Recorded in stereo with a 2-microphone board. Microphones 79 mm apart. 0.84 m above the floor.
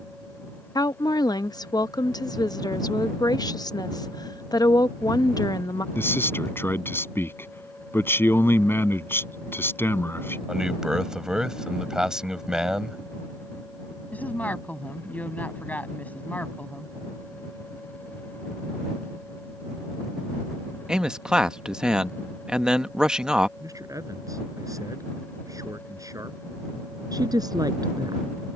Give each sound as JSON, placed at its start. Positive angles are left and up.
{"t": 0.8, "sound": "a woman speaking", "side_deg": 55}
{"t": 6.0, "sound": "a man speaking", "side_deg": 30}
{"t": 10.5, "sound": "a man speaking", "side_deg": -10}
{"t": 14.1, "sound": "a woman speaking", "side_deg": 20}
{"t": 20.9, "sound": "a man speaking", "side_deg": -10}
{"t": 23.6, "sound": "a man speaking", "side_deg": -45}
{"t": 27.1, "sound": "a woman speaking", "side_deg": -55}